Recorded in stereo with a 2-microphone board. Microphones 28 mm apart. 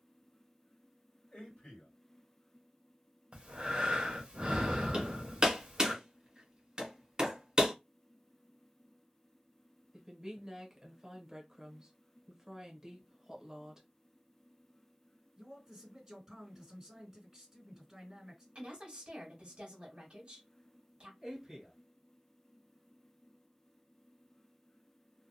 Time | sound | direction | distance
1.3 | a man speaking | 45° left (ahead or behind) | 1.7 m
3.3 | breathing | 35° right (ahead or behind) | 1.0 m
4.9 | hammering | 25° right (ahead or behind) | 0.8 m
9.9 | a woman speaking | 20° right (ahead or behind) | 0.9 m
15.4 | a man speaking | 10° right (ahead or behind) | 2 m
18.6 | a woman speaking | 45° right (ahead or behind) | 1.5 m
21.2 | a man speaking | 15° right (ahead or behind) | 1.1 m